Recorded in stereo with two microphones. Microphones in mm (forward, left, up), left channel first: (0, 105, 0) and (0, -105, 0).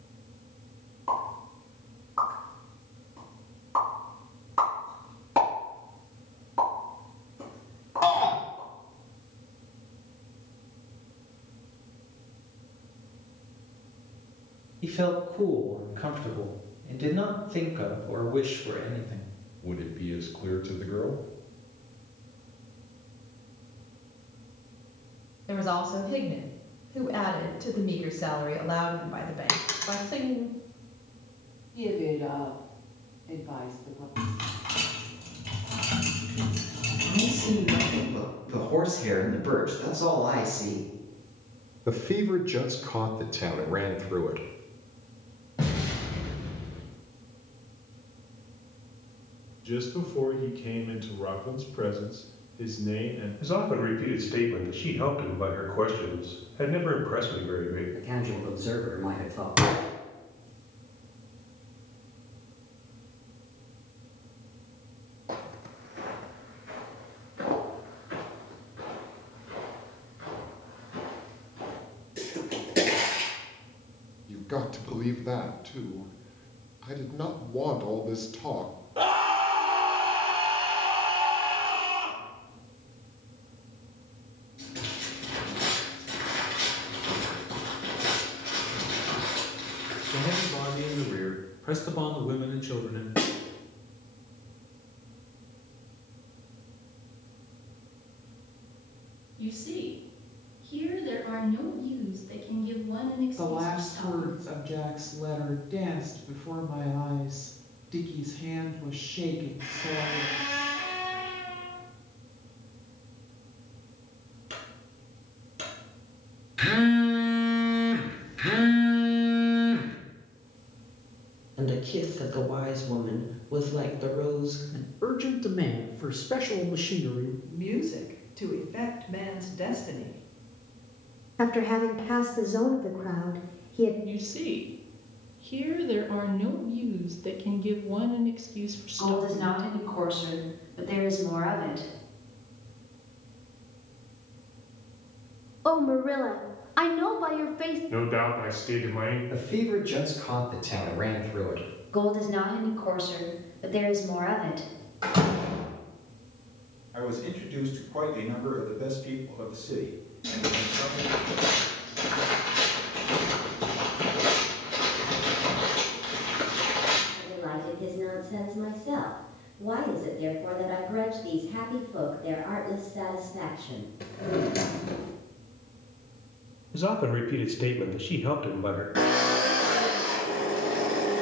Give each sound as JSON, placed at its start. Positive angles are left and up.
{"t": 1.1, "sound": "a pop", "side_deg": -10, "distance_m": 3.0}
{"t": 8.0, "sound": "a shout", "side_deg": 15, "distance_m": 1.3}
{"t": 14.8, "sound": "a man speaking", "side_deg": -35, "distance_m": 2.0}
{"t": 19.6, "sound": "a man speaking", "side_deg": 55, "distance_m": 1.5}
{"t": 25.5, "sound": "a woman speaking", "side_deg": 20, "distance_m": 1.7}
{"t": 29.5, "sound": "a dropped coin", "side_deg": 10, "distance_m": 0.9}
{"t": 31.7, "sound": "a woman speaking", "side_deg": 15, "distance_m": 2.5}
{"t": 34.2, "sound": "a rattle", "side_deg": -45, "distance_m": 1.8}
{"t": 37.0, "sound": "a man speaking", "side_deg": -70, "distance_m": 4.0}
{"t": 41.9, "sound": "a man speaking", "side_deg": -15, "distance_m": 0.8}
{"t": 45.6, "sound": "an explosion", "side_deg": 20, "distance_m": 2.5}
{"t": 49.6, "sound": "a man speaking", "side_deg": 25, "distance_m": 1.3}
{"t": 53.4, "sound": "a man speaking", "side_deg": 20, "distance_m": 1.8}
{"t": 57.9, "sound": "a man speaking", "side_deg": -15, "distance_m": 1.3}
{"t": 59.6, "sound": "a gunshot", "side_deg": -5, "distance_m": 0.9}
{"t": 65.3, "sound": "footsteps", "side_deg": -45, "distance_m": 0.7}
{"t": 72.2, "sound": "a pop", "side_deg": -50, "distance_m": 3.0}
{"t": 74.3, "sound": "a man speaking", "side_deg": 0, "distance_m": 0.9}
{"t": 79.0, "sound": "a scream", "side_deg": -25, "distance_m": 0.8}
{"t": 84.6, "sound": "tearing paper", "side_deg": -55, "distance_m": 3.5}
{"t": 90.1, "sound": "a man speaking", "side_deg": 15, "distance_m": 1.0}
{"t": 93.2, "sound": "a snare drum", "side_deg": 10, "distance_m": 1.9}
{"t": 99.4, "sound": "a woman speaking", "side_deg": -70, "distance_m": 3.5}
{"t": 103.4, "sound": "a woman speaking", "side_deg": 0, "distance_m": 1.3}
{"t": 109.6, "sound": "a squeak", "side_deg": -10, "distance_m": 2.5}
{"t": 114.5, "sound": "a clunk", "side_deg": -35, "distance_m": 2.5}
{"t": 116.6, "sound": "a phone buzzing", "side_deg": 0, "distance_m": 1.0}
{"t": 121.6, "sound": "a woman speaking", "side_deg": -30, "distance_m": 1.5}
{"t": 124.7, "sound": "a man speaking", "side_deg": 20, "distance_m": 0.8}
{"t": 127.5, "sound": "a woman speaking", "side_deg": 40, "distance_m": 1.4}
{"t": 131.4, "sound": "a woman speaking", "side_deg": 10, "distance_m": 0.8}
{"t": 134.0, "sound": "a woman speaking", "side_deg": -35, "distance_m": 0.9}
{"t": 139.0, "sound": "a woman speaking", "side_deg": 25, "distance_m": 3.0}
{"t": 145.7, "sound": "a woman speaking", "side_deg": 5, "distance_m": 0.8}
{"t": 147.9, "sound": "a man speaking", "side_deg": 10, "distance_m": 1.4}
{"t": 149.3, "sound": "a man speaking", "side_deg": 10, "distance_m": 3.0}
{"t": 151.9, "sound": "a woman speaking", "side_deg": 40, "distance_m": 1.6}
{"t": 155.0, "sound": "a door slam", "side_deg": -25, "distance_m": 1.9}
{"t": 156.9, "sound": "a man speaking", "side_deg": -40, "distance_m": 2.5}
{"t": 160.2, "sound": "tearing paper", "side_deg": -20, "distance_m": 3.0}
{"t": 167.1, "sound": "a woman speaking", "side_deg": -70, "distance_m": 3.0}
{"t": 174.0, "sound": "a drawer", "side_deg": 45, "distance_m": 0.7}
{"t": 176.7, "sound": "a man speaking", "side_deg": 30, "distance_m": 1.1}
{"t": 178.9, "sound": "a drill", "side_deg": -80, "distance_m": 2.5}